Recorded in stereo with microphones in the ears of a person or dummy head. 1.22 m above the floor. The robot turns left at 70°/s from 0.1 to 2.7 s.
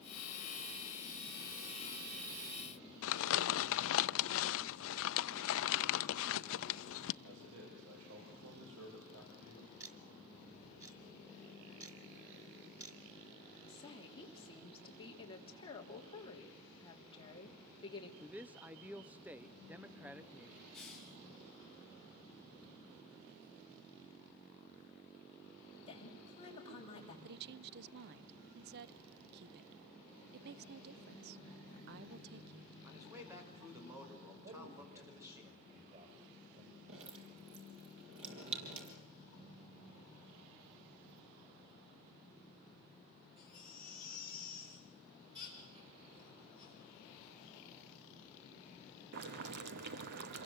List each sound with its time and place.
3.0 s crumpling: 70° left (ahead or behind), 0.6 m
7.2 s a man speaking: 85° right, 5 m
9.8 s ticking: 20° right (ahead or behind), 2 m
13.5 s a woman speaking: 30° left (ahead or behind), 3 m
18.2 s a man speaking: 10° right (ahead or behind), 0.6 m
20.7 s a hiss: 5° left (ahead or behind), 0.7 m
25.9 s a woman speaking: 35° left (ahead or behind), 7.5 m
27.2 s a woman speaking: 60° right (ahead or behind), 0.6 m
32.8 s a man speaking: 15° right (ahead or behind), 6 m
34.4 s a man speaking: 50° right (ahead or behind), 5.5 m
36.9 s dripping: 75° right (ahead or behind), 5.5 m
43.4 s a baby crying: 25° right (ahead or behind), 6.5 m
49.1 s boiling: 55° right (ahead or behind), 1.1 m